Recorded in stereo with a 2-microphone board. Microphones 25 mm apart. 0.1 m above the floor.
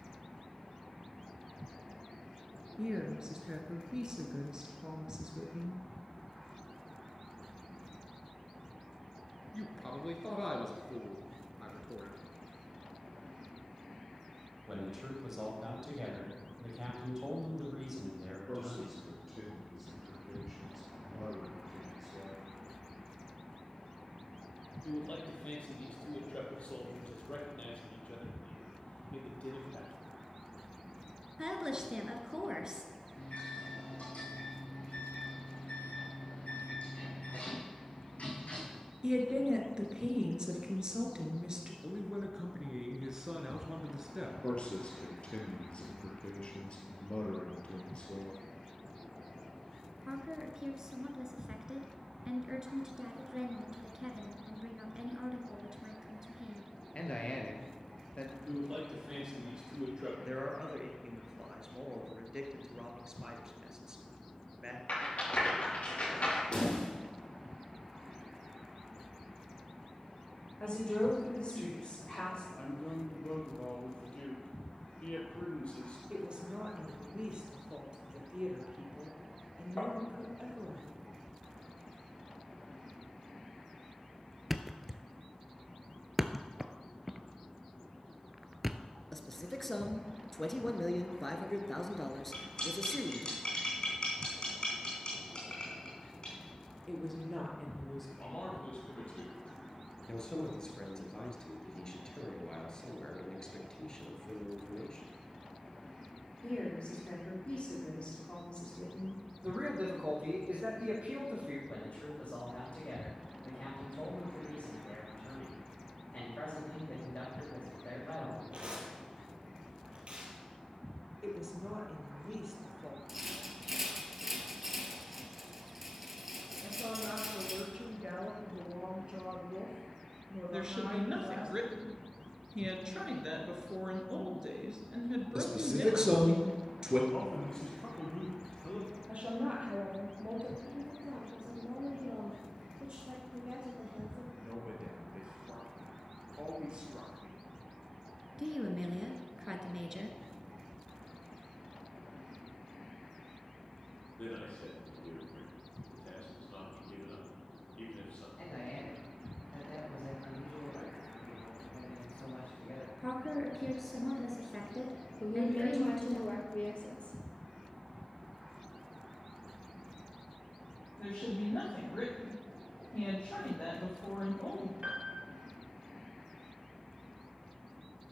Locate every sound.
2.8 s a woman speaking: 30° right (ahead or behind), 1.3 m
9.5 s a man speaking: 10° left (ahead or behind), 1.2 m
14.7 s a man speaking: 15° right (ahead or behind), 3.5 m
18.5 s a man speaking: 5° right (ahead or behind), 2.5 m
24.8 s a man speaking: 60° left (ahead or behind), 3 m
31.4 s a woman speaking: 30° right (ahead or behind), 1.5 m
33.1 s a microwave: 70° left (ahead or behind), 4 m
39.0 s a woman speaking: 30° right (ahead or behind), 2.0 m
41.8 s a man speaking: 20° right (ahead or behind), 1.3 m
44.4 s a man speaking: 50° left (ahead or behind), 1.9 m
50.0 s a woman speaking: 25° right (ahead or behind), 1.2 m
57.0 s a man speaking: 50° left (ahead or behind), 1.9 m
58.4 s a man speaking: 35° right (ahead or behind), 4.5 m
60.2 s a man speaking: 25° right (ahead or behind), 1.8 m
64.9 s a rattle: 75° left (ahead or behind), 6 m
66.5 s a door slam: 45° left (ahead or behind), 3.5 m
70.6 s a woman speaking: 45° left (ahead or behind), 5.5 m
72.6 s a man speaking: 50° left (ahead or behind), 3 m
76.1 s a woman speaking: 45° right (ahead or behind), 2.5 m
79.8 s tapping: 70° left (ahead or behind), 6 m
84.5 s a thud: 10° right (ahead or behind), 0.6 m
89.1 s a man speaking: 10° left (ahead or behind), 1.2 m
92.3 s cutlery clinking: 40° left (ahead or behind), 4.5 m
96.9 s a woman speaking: 5° left (ahead or behind), 2 m
98.2 s a man speaking: 60° left (ahead or behind), 4 m
100.1 s a man speaking: 30° left (ahead or behind), 2 m
106.4 s a woman speaking: 50° left (ahead or behind), 6 m
109.4 s a man speaking: 65° right (ahead or behind), 3.5 m
111.7 s a man speaking: 65° left (ahead or behind), 6.5 m
118.5 s tearing paper: 50° right (ahead or behind), 3 m
121.2 s a woman speaking: 10° right (ahead or behind), 2.5 m
123.1 s a rattle: 15° right (ahead or behind), 1.7 m
126.6 s a woman speaking: 40° right (ahead or behind), 2.0 m
130.5 s a woman speaking: 30° right (ahead or behind), 1.7 m
135.3 s a man speaking: 30° right (ahead or behind), 1.9 m
137.1 s a man speaking: 30° left (ahead or behind), 2.5 m
139.1 s a woman speaking: 60° right (ahead or behind), 2.5 m
140.7 s a woman speaking: 55° right (ahead or behind), 2.5 m
144.3 s a man speaking: 45° right (ahead or behind), 2.5 m
148.4 s a woman speaking: 20° right (ahead or behind), 1.3 m
154.2 s a man speaking: 60° left (ahead or behind), 4 m
158.4 s a man speaking: 70° left (ahead or behind), 5 m
163.0 s a woman speaking: 5° left (ahead or behind), 1.5 m
165.2 s a woman speaking: 60° left (ahead or behind), 2.5 m
171.0 s a woman speaking: 70° left (ahead or behind), 5 m
174.8 s a piano: 55° right (ahead or behind), 1.6 m